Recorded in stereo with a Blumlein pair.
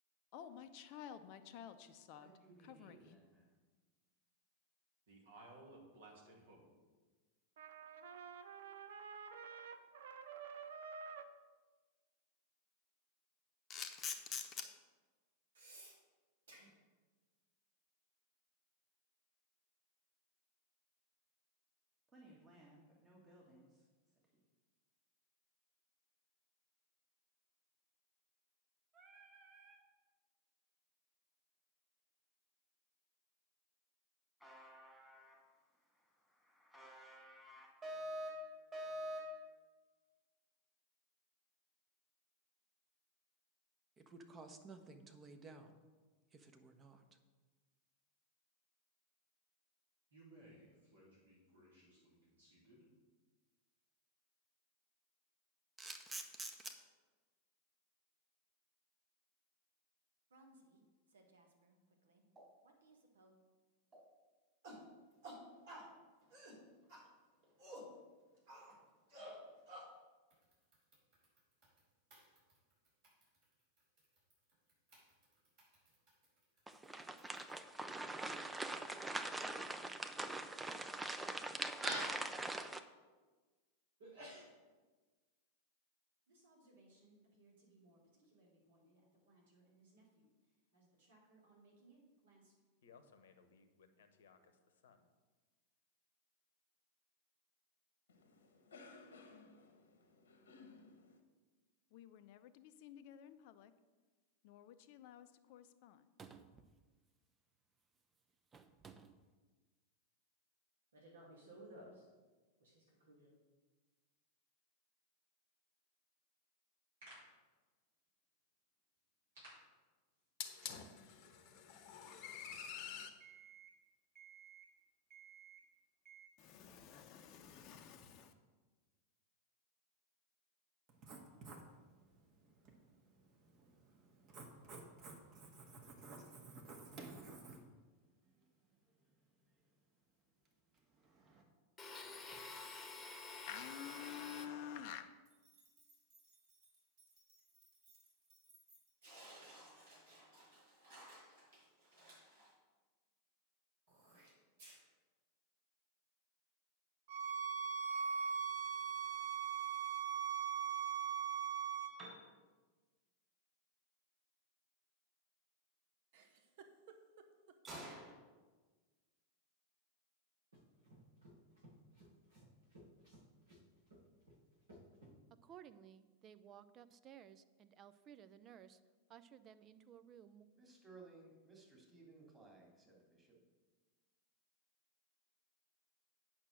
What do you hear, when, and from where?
0.3 s a woman speaking: 45° left, 0.6 m
2.2 s a man speaking: 20° right, 2.5 m
5.1 s a man speaking: 60° right, 2.5 m
7.6 s a trumpet: 60° right, 0.6 m
13.7 s a camera shutter: 25° left, 0.9 m
15.6 s breathing: 65° right, 2 m
22.1 s a woman speaking: 20° right, 1.8 m
28.9 s singing: 30° right, 1.5 m
34.4 s a buzzer: straight ahead, 2 m
37.8 s a fire alarm: 30° right, 4.5 m
44.0 s a woman speaking: 20° right, 1.1 m
50.1 s a man speaking: 70° right, 3.5 m
55.8 s a camera shutter: 15° right, 1.0 m
60.3 s a woman speaking: 65° right, 1.7 m
62.4 s a pop: 20° right, 4.5 m
64.6 s a shout: 55° right, 4.5 m
70.3 s typing on a keyboard: 50° right, 5 m
76.7 s a rattle: 10° right, 0.5 m
81.8 s a gasp: 35° right, 4.5 m
84.0 s a sneeze: 60° right, 4.5 m
86.3 s a woman speaking: 60° right, 3.5 m
92.8 s a man speaking: 60° left, 1.0 m
98.1 s a cough: 65° left, 1.1 m
101.9 s a woman speaking: 50° left, 0.6 m
106.2 s a cupboard door: 20° right, 0.6 m
110.9 s a woman speaking: 65° right, 2.5 m
117.0 s a pop: 60° right, 5.5 m
120.4 s a hiss: 40° left, 1.0 m
123.2 s an alarm clock: 30° right, 2 m
126.4 s a sliding door: 40° left, 0.8 m
130.9 s writing: 35° right, 1.5 m
136.9 s a sliding door: 35° right, 1.6 m
141.8 s a blender: 10° left, 1.3 m
143.5 s a blender: 50° left, 0.6 m
145.2 s keys jangling: 45° right, 2.5 m
149.0 s tearing paper: 60° right, 5.5 m
153.9 s throat clearing: 60° right, 3.5 m
157.1 s a violin: 50° right, 1.3 m
162.0 s a piano: 15° right, 3.5 m
166.1 s a giggle: 50° right, 0.9 m
167.7 s a gunshot: 25° right, 5 m
170.5 s running footsteps: 70° right, 5.5 m
175.3 s a woman speaking: 30° right, 0.5 m
180.6 s a man speaking: 15° right, 3 m